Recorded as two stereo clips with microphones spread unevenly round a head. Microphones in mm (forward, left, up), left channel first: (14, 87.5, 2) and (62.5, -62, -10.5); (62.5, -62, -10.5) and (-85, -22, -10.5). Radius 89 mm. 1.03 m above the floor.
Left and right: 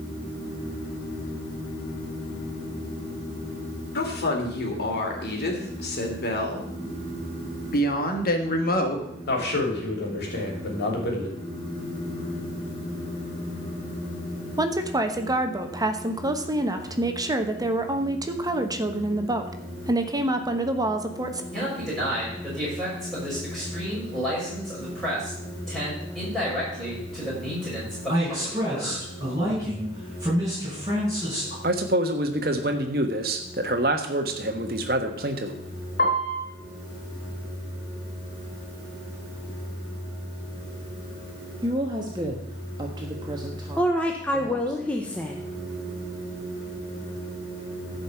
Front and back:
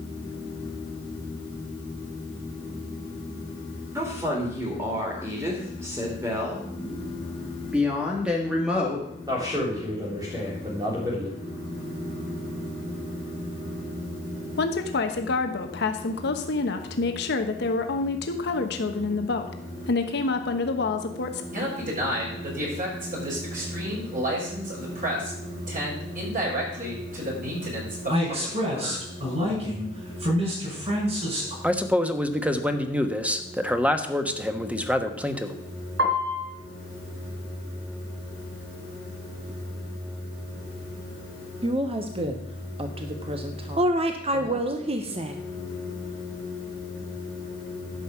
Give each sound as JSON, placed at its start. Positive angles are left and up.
{"t": 4.0, "sound": "a woman speaking", "azimuth_deg": 90, "distance_m": 3.0}
{"t": 7.7, "sound": "a woman speaking", "azimuth_deg": 80, "distance_m": 1.9}
{"t": 9.3, "sound": "a man speaking", "azimuth_deg": 95, "distance_m": 3.5}
{"t": 14.6, "sound": "a woman speaking", "azimuth_deg": -10, "distance_m": 1.1}
{"t": 21.5, "sound": "a man speaking", "azimuth_deg": -165, "distance_m": 6.0}
{"t": 28.1, "sound": "a man speaking", "azimuth_deg": -145, "distance_m": 6.5}
{"t": 31.6, "sound": "a man speaking", "azimuth_deg": -115, "distance_m": 1.2}
{"t": 36.0, "sound": "a piano", "azimuth_deg": 155, "distance_m": 4.0}
{"t": 41.6, "sound": "a woman speaking", "azimuth_deg": -140, "distance_m": 1.2}
{"t": 43.8, "sound": "a woman speaking", "azimuth_deg": -165, "distance_m": 0.8}